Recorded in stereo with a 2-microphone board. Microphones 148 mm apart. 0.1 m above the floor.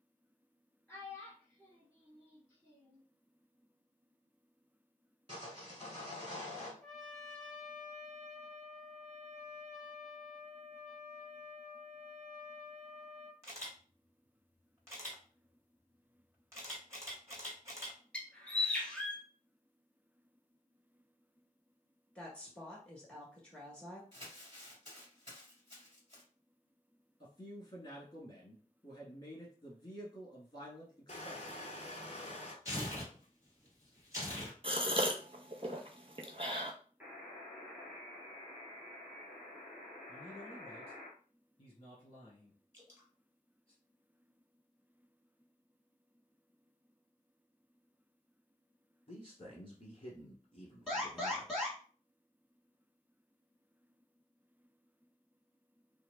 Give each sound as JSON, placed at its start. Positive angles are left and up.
{"t": 0.9, "sound": "a child speaking", "side_deg": 10, "distance_m": 1.1}
{"t": 5.3, "sound": "sawing", "side_deg": -40, "distance_m": 1.7}
{"t": 6.8, "sound": "a trumpet", "side_deg": -55, "distance_m": 0.6}
{"t": 13.4, "sound": "a camera shutter", "side_deg": -20, "distance_m": 1.1}
{"t": 18.1, "sound": "a bird", "side_deg": 5, "distance_m": 0.7}
{"t": 22.1, "sound": "a woman speaking", "side_deg": 10, "distance_m": 1.4}
{"t": 24.1, "sound": "crumpling", "side_deg": -30, "distance_m": 1.9}
{"t": 27.2, "sound": "a man speaking", "side_deg": 30, "distance_m": 1.2}
{"t": 31.1, "sound": "crushing", "side_deg": 50, "distance_m": 0.5}
{"t": 32.6, "sound": "tearing paper", "side_deg": -20, "distance_m": 1.6}
{"t": 34.6, "sound": "a gasp", "side_deg": -40, "distance_m": 0.5}
{"t": 37.0, "sound": "a buzzer", "side_deg": -10, "distance_m": 1.4}
{"t": 40.1, "sound": "a man speaking", "side_deg": 35, "distance_m": 1.9}
{"t": 42.7, "sound": "dripping", "side_deg": -15, "distance_m": 1.3}
{"t": 49.1, "sound": "a man speaking", "side_deg": 35, "distance_m": 1.3}
{"t": 50.9, "sound": "an alarm", "side_deg": 0, "distance_m": 1.7}